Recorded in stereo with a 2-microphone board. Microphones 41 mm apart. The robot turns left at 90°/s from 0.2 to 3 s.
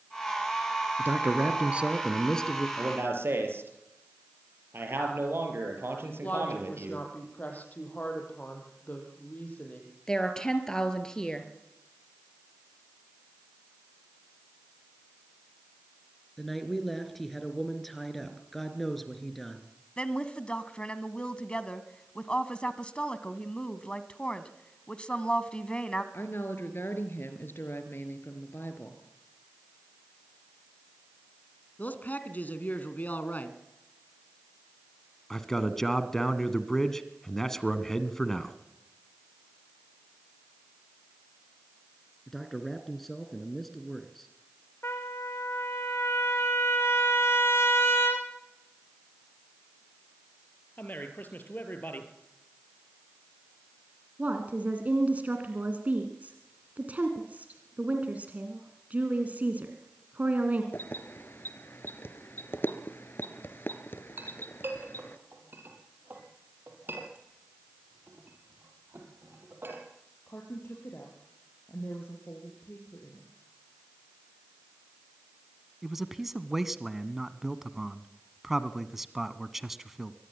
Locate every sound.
1.0 s a man speaking: 75° right, 2 m; by 2.7 s 135° left, 2 m
2.8 s a man speaking: 55° right (ahead or behind), 5 m; by 7.0 s 70° right (ahead or behind), 5 m
6.2 s a woman speaking: 40° left (ahead or behind), 6.5 m
10.1 s a woman speaking: 15° left (ahead or behind), 3 m
16.4 s a woman speaking: 5° left (ahead or behind), 3 m
20.0 s a woman speaking: 25° left (ahead or behind), 1.4 m
26.1 s a woman speaking: 65° left (ahead or behind), 3.5 m
31.8 s a man speaking: 45° left (ahead or behind), 1.9 m
35.3 s a man speaking: 10° left (ahead or behind), 1.7 m
42.3 s a man speaking: 5° left (ahead or behind), 2.0 m
44.8 s a trumpet: 80° left, 3 m
50.8 s a man speaking: 50° left (ahead or behind), 4 m
54.2 s a woman speaking: 40° right (ahead or behind), 2 m
60.7 s keys jangling: 65° left (ahead or behind), 1.8 m
64.2 s a clink: 60° right (ahead or behind), 4.5 m
70.3 s a woman speaking: 70° left (ahead or behind), 4.5 m
75.8 s a man speaking: 5° right (ahead or behind), 1.3 m